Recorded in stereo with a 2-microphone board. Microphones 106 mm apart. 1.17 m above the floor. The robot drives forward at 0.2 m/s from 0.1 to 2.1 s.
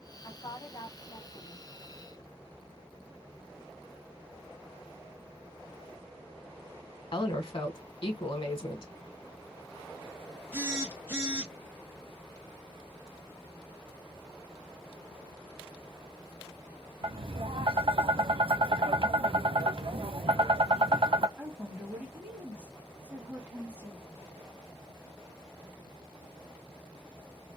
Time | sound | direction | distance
0.2 | a woman speaking | 40° left (ahead or behind) | 1.2 m
7.1 | a woman speaking | 55° left (ahead or behind) | 1.1 m
10.5 | a phone buzzing | 20° right (ahead or behind) | 1.4 m
17.0 | tapping | 60° right (ahead or behind) | 0.5 m
21.4 | a woman speaking | 15° right (ahead or behind) | 1.9 m